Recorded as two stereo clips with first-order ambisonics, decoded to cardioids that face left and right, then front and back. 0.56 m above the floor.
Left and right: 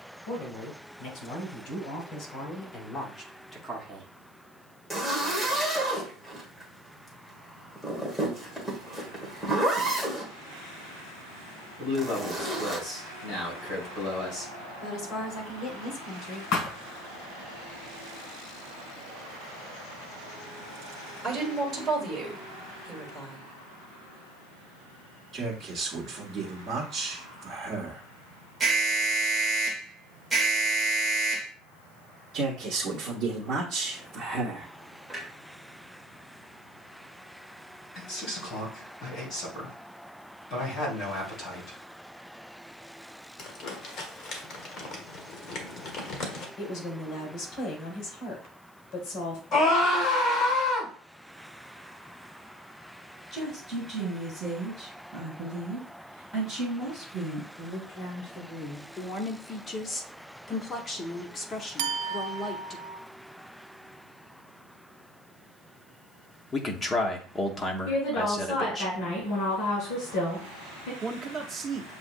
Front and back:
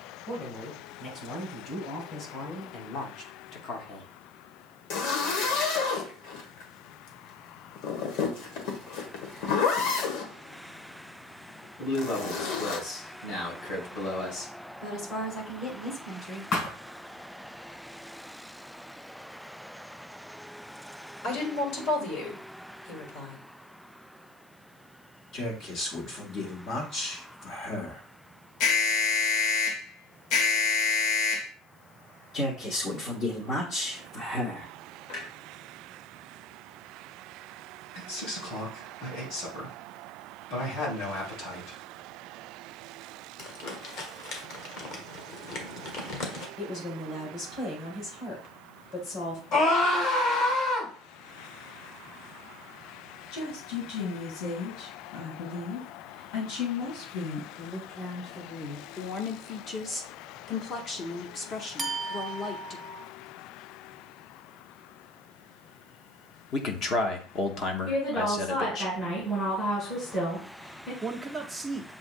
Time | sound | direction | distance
0.3 | a man speaking | 55° left | 3 m
4.9 | a zipper | 5° left | 1.1 m
11.8 | a man speaking | 35° left | 3 m
14.8 | a woman speaking | 45° left | 1.5 m
16.5 | a thud | 50° left | 3 m
21.2 | a woman speaking | 20° right | 1.8 m
25.3 | a man speaking | 35° right | 1.6 m
28.6 | an alarm | 15° right | 1.2 m
32.3 | a man speaking | 50° right | 1.2 m
35.1 | a clunk | straight ahead | 1.7 m
38.0 | a man speaking | 35° left | 3.5 m
43.4 | crumpling | 40° left | 1.2 m
46.6 | a woman speaking | 45° left | 1.9 m
49.5 | a scream | 25° left | 3.5 m
53.3 | a woman speaking | 10° left | 3 m
57.6 | a woman speaking | 35° left | 1.8 m
59.0 | a woman speaking | 35° left | 0.8 m
61.8 | a clink | 100° right | 0.6 m
66.5 | a man speaking | 25° left | 0.8 m
67.8 | a woman speaking | 60° left | 1.6 m
71.0 | a man speaking | 105° right | 0.8 m